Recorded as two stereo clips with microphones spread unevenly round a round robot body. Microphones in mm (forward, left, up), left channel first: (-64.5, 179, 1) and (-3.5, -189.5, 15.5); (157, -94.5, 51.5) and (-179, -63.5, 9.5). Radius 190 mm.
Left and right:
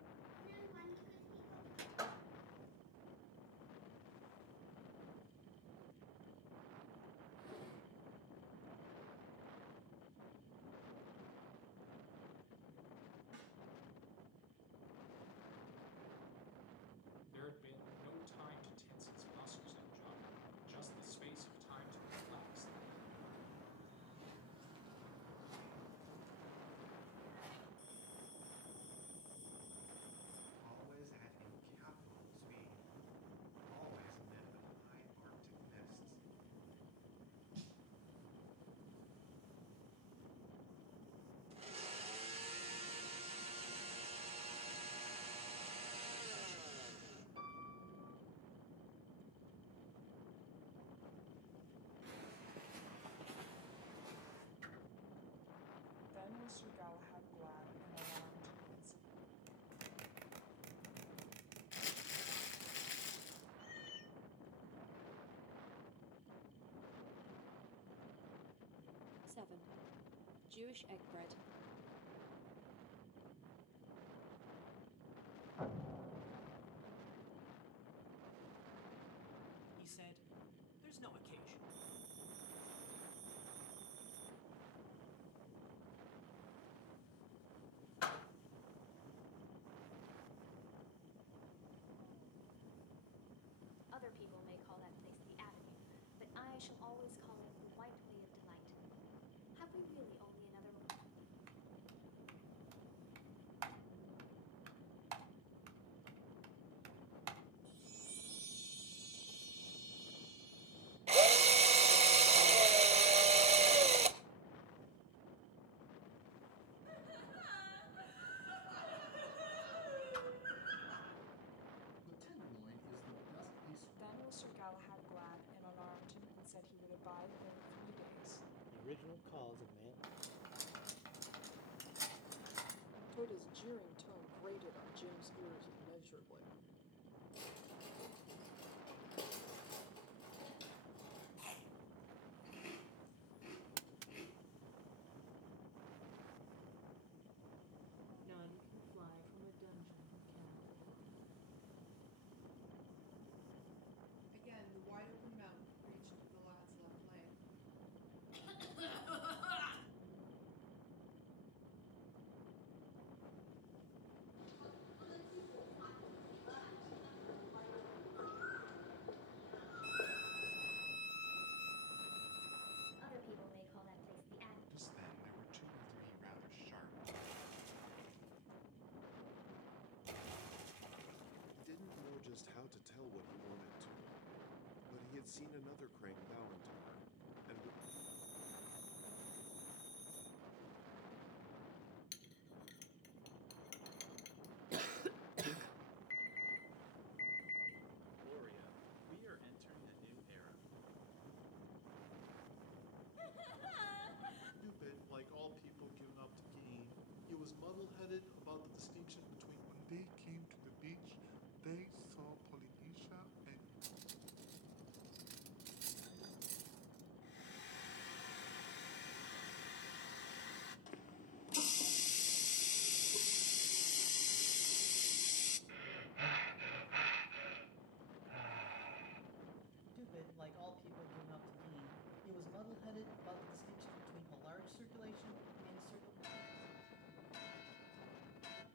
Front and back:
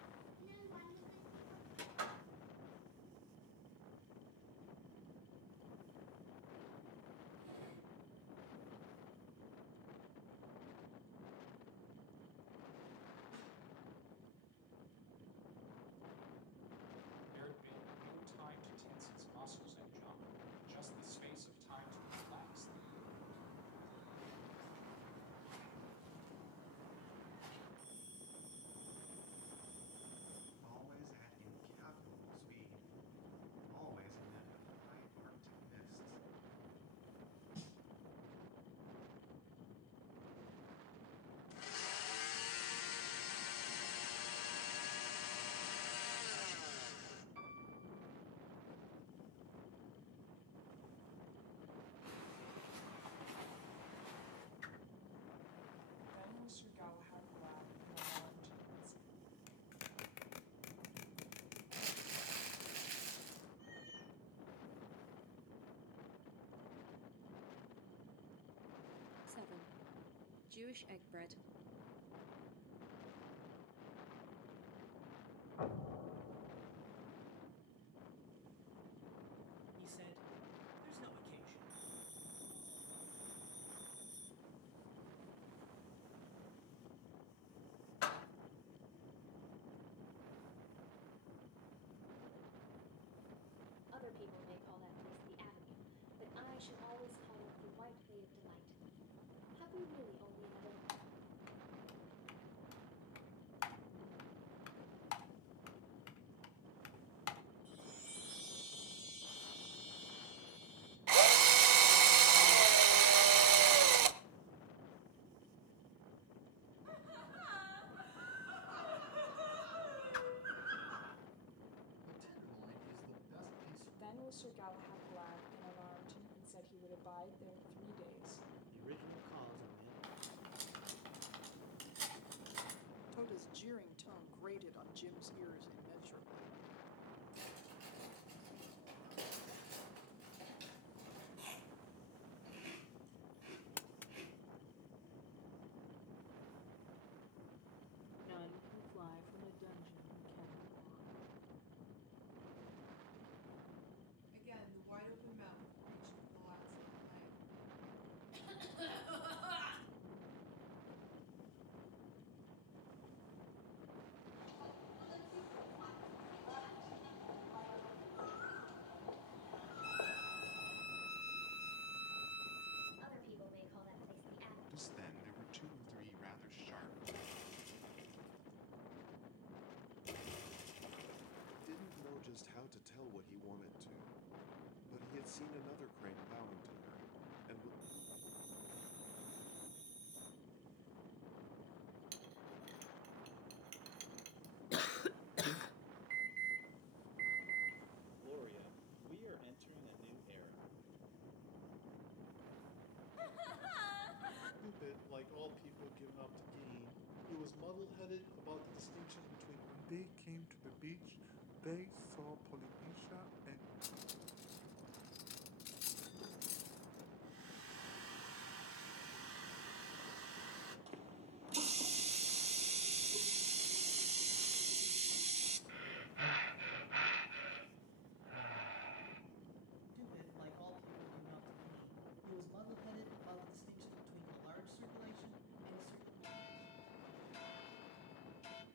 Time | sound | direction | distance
0.3 | a child speaking | 145° right | 5.5 m
2.0 | a door slam | 160° right | 2.5 m
7.4 | a drawer | straight behind | 4.5 m
13.3 | a snare drum | 145° right | 7 m
17.3 | a man speaking | 155° left | 3.5 m
21.7 | footsteps | 145° right | 5 m
27.8 | a bell | 160° left | 5 m
30.6 | a man speaking | 135° right | 8 m
37.5 | a snare drum | 105° right | 2.5 m
41.5 | a blender | 5° right | 1.7 m
47.4 | a piano | 160° right | 5 m
52.0 | footsteps | 145° right | 5.5 m
54.6 | a whoosh | 65° right | 3 m
56.1 | a woman speaking | 165° right | 3 m
58.0 | tearing paper | 15° right | 1.4 m
59.5 | a zipper | 45° right | 0.9 m
61.7 | crumpling | 160° left | 2.5 m
63.6 | a cat meowing | 95° left | 1.4 m
69.3 | a woman speaking | 150° right | 0.8 m
75.6 | an explosion | 10° left | 1.5 m
79.8 | a man speaking | 130° left | 1.7 m
81.7 | a bell | 110° right | 1.4 m
88.0 | a door slam | 45° left | 2 m
93.9 | a woman speaking | 110° left | 2 m
100.9 | typing on a keyboard | 55° right | 1.5 m
107.7 | a chime | 135° right | 5 m
111.1 | a drill | 155° right | 0.8 m
116.8 | laughter | 150° right | 5 m
120.1 | a whoosh | 30° left | 2.5 m
122.0 | a man speaking | 160° left | 6.5 m
124.0 | a woman speaking | 75° left | 1.7 m
128.7 | a man speaking | 165° left | 1.3 m
130.0 | cutlery clinking | 165° right | 3.5 m
133.1 | a woman speaking | 25° left | 1.2 m
137.3 | a drawer | 175° left | 6.5 m
141.4 | chewing | 170° left | 8 m
143.8 | crumpling | 90° right | 0.6 m
148.2 | a woman speaking | 35° right | 1.4 m
154.3 | a woman speaking | 150° right | 9 m
158.3 | a cough | 155° left | 4 m
164.4 | a bird | 35° left | 2.5 m
169.8 | a violin | 150° right | 8.5 m
173.0 | a woman speaking | 175° right | 8 m
174.7 | a man speaking | 95° right | 3.5 m
177.0 | an explosion | 75° right | 4.5 m
181.6 | a man speaking | 55° left | 0.9 m
187.8 | a bell | 170° right | 9.5 m
192.1 | a clink | 165° left | 1.4 m
194.7 | a cough | 30° right | 0.9 m
196.1 | an alarm | 150° left | 3.5 m
198.2 | a man speaking | 125° right | 1.6 m
203.2 | laughter | 30° left | 1.0 m
204.6 | a man speaking | 65° left | 1.8 m
209.7 | a man speaking | 110° right | 1.0 m
213.8 | cutlery clinking | 50° right | 0.9 m
217.2 | a hair dryer | 150° left | 1.0 m
220.9 | a running tap | 140° left | 0.6 m
225.7 | breathing | 140° right | 1.7 m
229.9 | a man speaking | 170° right | 2.5 m
236.2 | a bell | 70° left | 1.8 m